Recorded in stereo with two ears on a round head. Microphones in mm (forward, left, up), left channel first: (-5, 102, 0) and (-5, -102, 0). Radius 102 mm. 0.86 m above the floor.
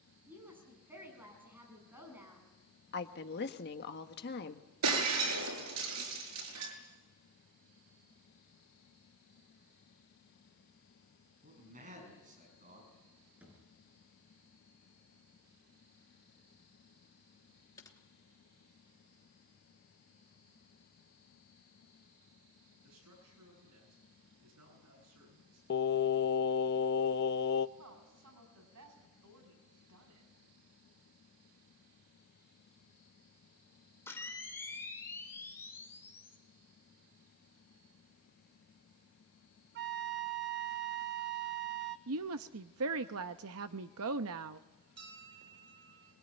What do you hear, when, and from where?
0.3 s a woman speaking: 10° right (ahead or behind), 6.5 m
2.9 s a woman speaking: 45° left (ahead or behind), 1.5 m
4.8 s breaking glass: 80° right, 6.5 m
11.4 s a man speaking: 35° right (ahead or behind), 7.5 m
13.4 s a thud: 5° right (ahead or behind), 6 m
17.8 s typing on a keyboard: 15° left (ahead or behind), 3 m
22.8 s a man speaking: 80° right, 10 m
25.7 s singing: 45° left (ahead or behind), 0.7 m
27.8 s a woman speaking: 85° right, 7 m
34.1 s a camera shutter: 10° left (ahead or behind), 3 m
39.8 s a flute: 45° right (ahead or behind), 0.6 m
42.1 s a woman speaking: 65° right (ahead or behind), 0.7 m
45.0 s a bell: 50° right (ahead or behind), 4 m